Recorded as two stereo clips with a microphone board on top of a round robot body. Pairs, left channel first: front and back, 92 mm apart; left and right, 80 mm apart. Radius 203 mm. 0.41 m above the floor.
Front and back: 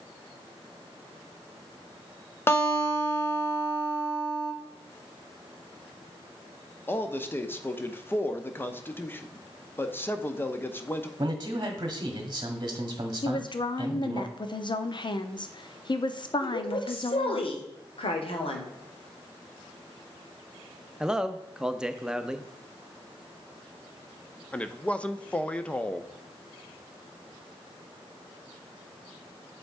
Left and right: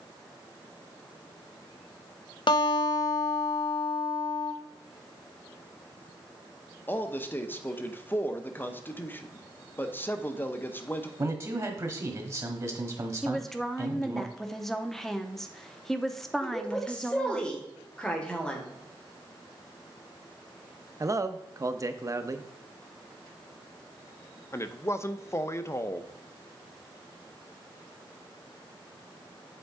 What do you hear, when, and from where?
2.5 s a guitar: 65° left, 1.5 m
6.9 s a man speaking: 50° left, 1.1 m
11.2 s a man speaking: 135° right, 1.6 m
13.2 s a woman speaking: 5° left, 1.0 m
16.4 s a woman speaking: 10° left, 2.0 m
21.0 s a man speaking: 100° right, 0.9 m
24.5 s a man speaking: 70° left, 0.8 m